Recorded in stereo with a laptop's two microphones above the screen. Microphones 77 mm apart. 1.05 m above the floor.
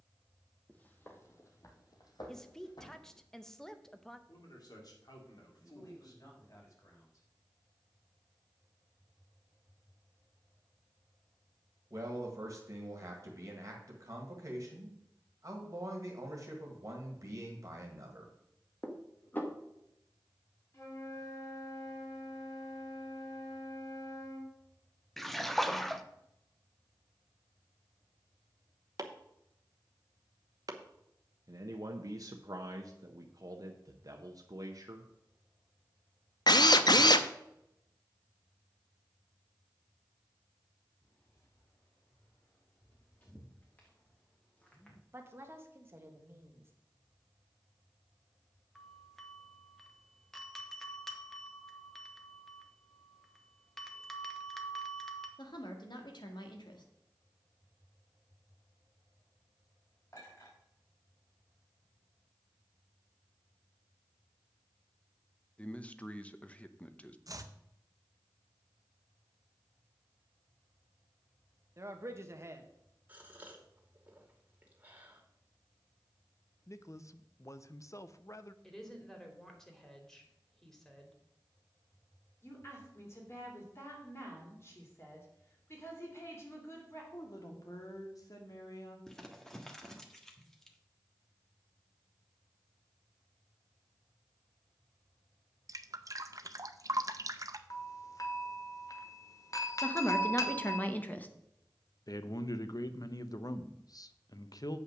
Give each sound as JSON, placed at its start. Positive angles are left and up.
{"t": 0.7, "sound": "footsteps", "side_deg": 20, "distance_m": 1.8}
{"t": 2.3, "sound": "a woman speaking", "side_deg": 5, "distance_m": 0.6}
{"t": 4.3, "sound": "a man speaking", "side_deg": 60, "distance_m": 2.5}
{"t": 5.6, "sound": "a man speaking", "side_deg": 50, "distance_m": 5.0}
{"t": 11.9, "sound": "a man speaking", "side_deg": -45, "distance_m": 1.7}
{"t": 18.8, "sound": "dishes clattering", "side_deg": 25, "distance_m": 1.0}
{"t": 20.7, "sound": "a flute", "side_deg": 45, "distance_m": 3.0}
{"t": 25.2, "sound": "a splash", "side_deg": 5, "distance_m": 0.6}
{"t": 29.0, "sound": "chopping", "side_deg": -50, "distance_m": 0.9}
{"t": 31.5, "sound": "a man speaking", "side_deg": -50, "distance_m": 0.7}
{"t": 36.5, "sound": "a drill", "side_deg": 65, "distance_m": 0.6}
{"t": 41.0, "sound": "footsteps", "side_deg": 35, "distance_m": 5.0}
{"t": 45.1, "sound": "a woman speaking", "side_deg": -30, "distance_m": 1.7}
{"t": 48.8, "sound": "a doorbell", "side_deg": 5, "distance_m": 1.3}
{"t": 55.4, "sound": "a woman speaking", "side_deg": 75, "distance_m": 1.6}
{"t": 60.1, "sound": "a clink", "side_deg": 50, "distance_m": 5.0}
{"t": 65.6, "sound": "a man speaking", "side_deg": 15, "distance_m": 0.6}
{"t": 67.3, "sound": "chopping", "side_deg": -50, "distance_m": 0.6}
{"t": 71.8, "sound": "a man speaking", "side_deg": -35, "distance_m": 1.2}
{"t": 73.1, "sound": "a gasp", "side_deg": -20, "distance_m": 2.5}
{"t": 76.7, "sound": "a man speaking", "side_deg": 45, "distance_m": 0.5}
{"t": 78.6, "sound": "a woman speaking", "side_deg": 10, "distance_m": 3.0}
{"t": 82.4, "sound": "a woman speaking", "side_deg": 35, "distance_m": 2.5}
{"t": 87.1, "sound": "a woman speaking", "side_deg": 55, "distance_m": 2.5}
{"t": 89.1, "sound": "crumpling", "side_deg": 10, "distance_m": 1.4}
{"t": 95.7, "sound": "dripping", "side_deg": -50, "distance_m": 0.5}
{"t": 97.7, "sound": "a doorbell", "side_deg": 45, "distance_m": 1.0}
{"t": 99.8, "sound": "a woman speaking", "side_deg": 20, "distance_m": 0.7}
{"t": 102.1, "sound": "a man speaking", "side_deg": 55, "distance_m": 0.8}